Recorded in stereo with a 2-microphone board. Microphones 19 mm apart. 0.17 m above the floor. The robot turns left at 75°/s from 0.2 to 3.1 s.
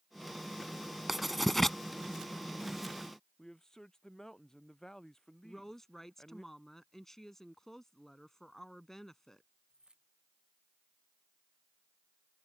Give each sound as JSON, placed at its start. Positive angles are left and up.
{"t": 1.1, "sound": "writing", "azimuth_deg": -160}
{"t": 3.4, "sound": "a man speaking", "side_deg": 30}
{"t": 5.4, "sound": "a woman speaking", "side_deg": 25}
{"t": 9.7, "sound": "keys jangling", "side_deg": -50}